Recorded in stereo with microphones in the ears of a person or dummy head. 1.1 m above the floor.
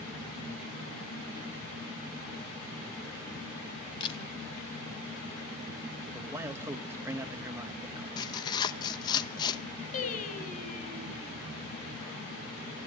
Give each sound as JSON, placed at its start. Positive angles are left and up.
{"t": 4.0, "sound": "a camera shutter", "side_deg": 30, "distance_m": 2.5}
{"t": 6.1, "sound": "a man speaking", "side_deg": -15, "distance_m": 1.4}
{"t": 8.2, "sound": "tearing paper", "side_deg": 25, "distance_m": 1.1}
{"t": 9.9, "sound": "singing", "side_deg": 50, "distance_m": 3.0}